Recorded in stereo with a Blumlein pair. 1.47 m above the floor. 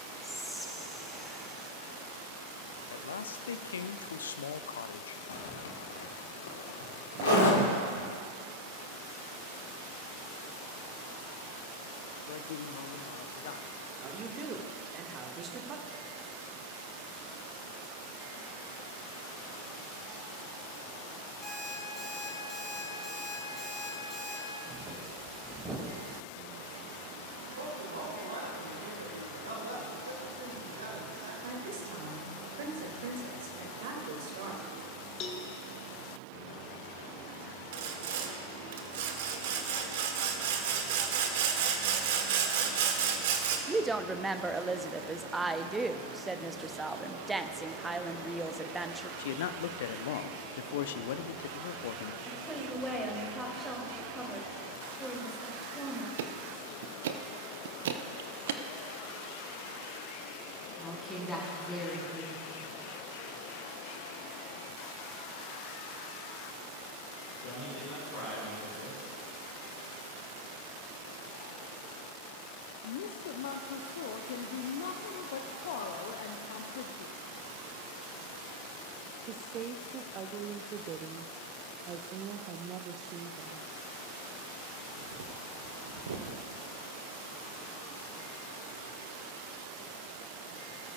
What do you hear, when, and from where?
0.2 s whispering: straight ahead, 0.6 m
2.9 s a man speaking: 65° left, 0.5 m
5.3 s a zipper: 60° left, 1.5 m
7.2 s writing: 45° right, 4.5 m
12.3 s a man speaking: 55° left, 0.7 m
14.0 s a man speaking: 30° right, 1.8 m
21.4 s an alarm clock: 15° left, 3 m
24.5 s breathing: 15° right, 5 m
27.5 s a man speaking: 70° right, 4 m
31.4 s a woman speaking: 50° right, 2.5 m
35.2 s a cowbell: 35° left, 1.5 m
37.7 s sawing: 50° right, 1.3 m
43.7 s a woman speaking: 10° right, 0.7 m
49.2 s a man speaking: 55° left, 0.6 m
52.2 s a woman speaking: straight ahead, 3 m
56.2 s ticking: 60° right, 0.7 m
60.8 s a woman speaking: 10° left, 4 m
67.4 s a man speaking: 40° left, 5 m
72.8 s a woman speaking: 55° left, 0.7 m
79.3 s a woman speaking: 35° right, 0.7 m
84.8 s breathing: 65° right, 1.2 m